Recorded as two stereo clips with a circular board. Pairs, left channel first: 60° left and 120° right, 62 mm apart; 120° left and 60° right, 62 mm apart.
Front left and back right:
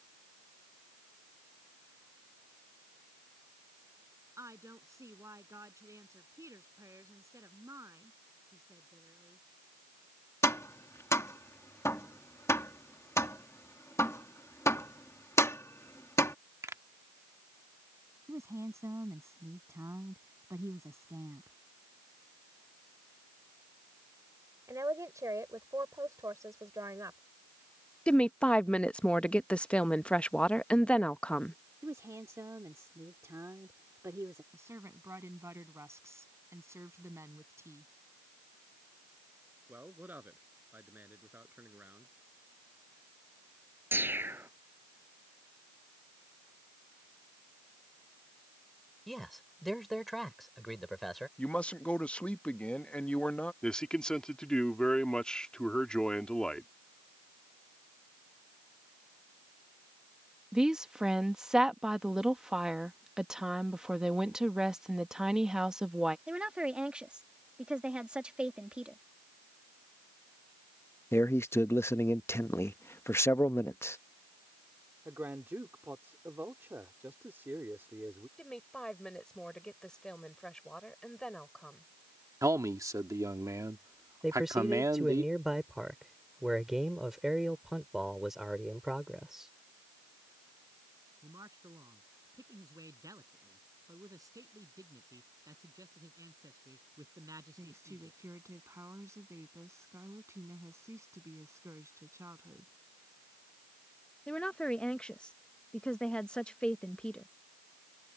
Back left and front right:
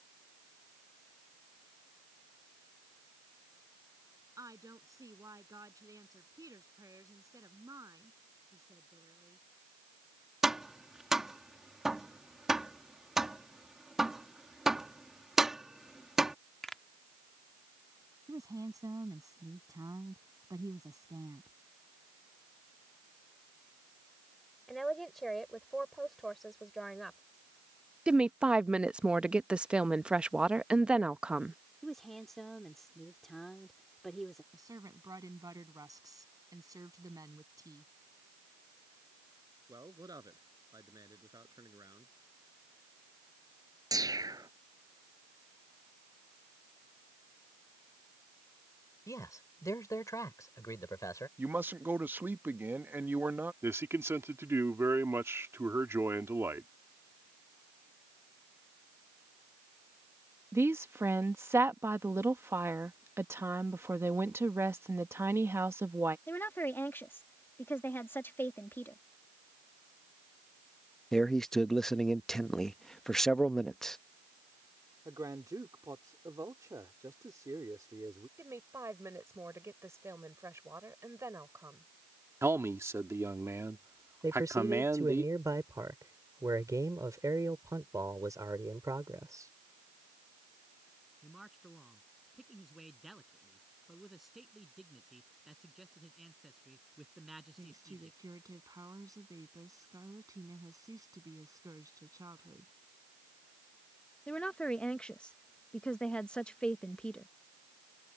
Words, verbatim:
I don't see why God should answer Peter's prayers instead of mine, he said bitterly. He was handsome and smooth-tongued, but he was a scamp. An elegant chariot with four post horses was drawing up. Give me five minutes more to get this film in fresh water, and then I'll come. He was handsome and smooth-tongued, but he was a... The servant brought in buttered rusks and served the men with tea. Well, what of it? I demanded without turning around. Yes, there's their tracks, agreed the professor. You mustn't go to sleep again, and you are not... This he consented to do, very much to her joy and delight. These friends sat by the little fire a time before they went to rest in the tiny house of white. They were not very anxious, because they had such faith in Peter. There he stood listening intently for several minutes. A Grand Duke pots a vulture just as seriously as we... Give me five minutes more to get this film in fresh water, and then I'll come. Tell me, said the young man. They proceeded I command to a the... nearby park, where a game of aerial punt ball was already in progress. He marched along, picking his way delicately, but with a stately dignity that suggested his ancestry with the majesty... Thanks to the curative powers of Apis, Scarlatina has ceased to be a scourge to childhood. They were not very anxious, because they had such faith in Peter.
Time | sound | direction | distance
4.4 | a woman speaking | 85° right | ?
10.4 | tapping | 25° left | ?
16.6 | a pop | 155° right | ?
18.3 | a woman speaking | 80° right | ?
24.7 | a woman speaking | 150° right | ?
28.1 | a woman speaking | 5° left | ?
31.8 | a woman speaking | 150° right | ?
34.5 | a woman speaking | 75° right | ?
39.7 | a man speaking | 60° right | ?
43.9 | a whoosh | 65° right | ?
49.1 | a man speaking | 150° left | ?
51.4 | a man speaking | 5° right | ?
53.6 | a man speaking | 15° right | ?
60.5 | a woman speaking | 45° right | ?
66.3 | a woman speaking | 170° left | ?
71.1 | a man speaking | 40° left | ?
75.0 | a man speaking | 70° right | ?
78.4 | a woman speaking | 20° right | ?
82.4 | a man speaking | 95° right | ?
84.2 | a man speaking | 35° right | ?
91.2 | a man speaking | 145° right | ?
97.6 | a woman speaking | 80° right | ?
104.3 | a woman speaking | 90° left | ?